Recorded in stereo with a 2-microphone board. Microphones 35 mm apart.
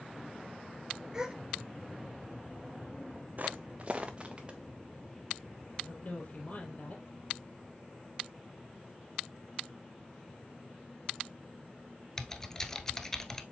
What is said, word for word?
don't know if you mind that.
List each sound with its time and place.
1.1 s a gasp: 20° right (ahead or behind), 1.3 m
3.4 s footsteps: 45° right (ahead or behind), 0.5 m; by 4.6 s 25° right (ahead or behind), 1.5 m
5.8 s a woman speaking: 35° left (ahead or behind), 3.5 m
12.2 s typing on a keyboard: 15° left (ahead or behind), 0.7 m